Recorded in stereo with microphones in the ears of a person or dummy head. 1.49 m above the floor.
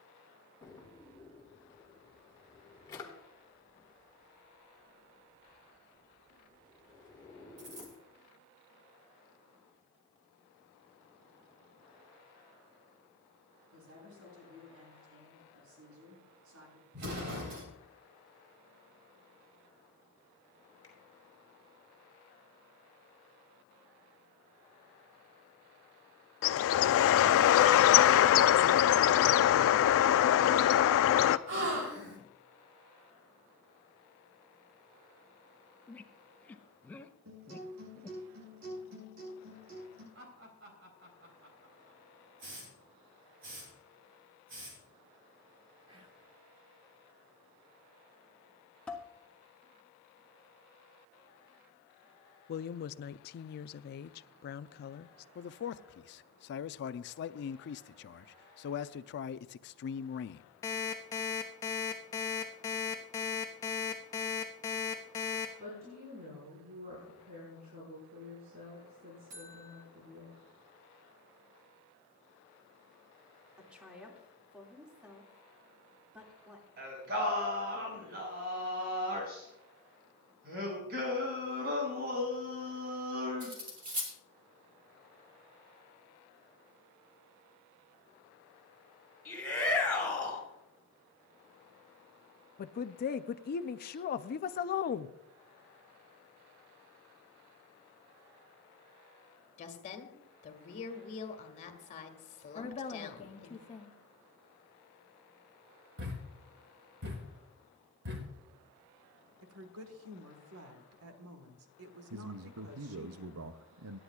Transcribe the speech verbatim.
Was there ever such a good entertainment as Caesar, Socrates? William was nineteen years of age, brown color. For the fourth piece, Cyrus Harding slightly increased the charge so as to try its extreme range. But do you know you are preparing trouble for yourself, said Stephen after the A triumph for himself, but what? Uh, Governors! Oh, governors! Yeah! But good day, good evening, sure off, leave us alone! Just then, the rear wheel on that side slumped down. Getting too thin. Her good humor flagged at moments. It was His not musical heroes were rock and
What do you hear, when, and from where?
0.6 s a drawer: 20° left (ahead or behind), 1.6 m
7.6 s a dropped coin: 40° right (ahead or behind), 1.9 m
13.7 s a woman speaking: 75° right (ahead or behind), 8 m
16.9 s an explosion: 55° right (ahead or behind), 4 m
20.8 s a finger snap: 15° left (ahead or behind), 3.5 m
26.4 s a bird: 65° left (ahead or behind), 0.5 m
31.5 s a gasp: 70° right (ahead or behind), 3 m
35.9 s a squeak: 5° left (ahead or behind), 0.6 m
37.2 s a guitar: 80° right, 6.5 m
40.1 s laughter: 70° right (ahead or behind), 4 m
42.4 s a hiss: 50° right (ahead or behind), 8 m
45.9 s whispering: 30° right (ahead or behind), 2 m
48.9 s dishes clattering: 5° left (ahead or behind), 1.2 m
52.5 s a woman speaking: 50° left (ahead or behind), 0.5 m
55.4 s a man speaking: 60° left (ahead or behind), 0.6 m
60.6 s an alarm clock: 15° left (ahead or behind), 1.1 m
65.6 s a woman speaking: 45° right (ahead or behind), 4.5 m
69.3 s a buzzer: 40° right (ahead or behind), 1.6 m
73.6 s a woman speaking: 5° right (ahead or behind), 2.5 m
76.8 s singing: 55° right (ahead or behind), 6 m
83.4 s cutlery clinking: 30° right (ahead or behind), 2.5 m
89.2 s a shout: 5° left (ahead or behind), 7 m
92.6 s a woman speaking: 45° left (ahead or behind), 0.5 m
99.6 s a woman speaking: 40° left (ahead or behind), 2.0 m
102.5 s a woman speaking: 25° left (ahead or behind), 1.5 m
106.0 s a thud: 55° right (ahead or behind), 2 m
109.4 s a woman speaking: 75° right (ahead or behind), 1.6 m
112.1 s a man speaking: 75° right (ahead or behind), 0.6 m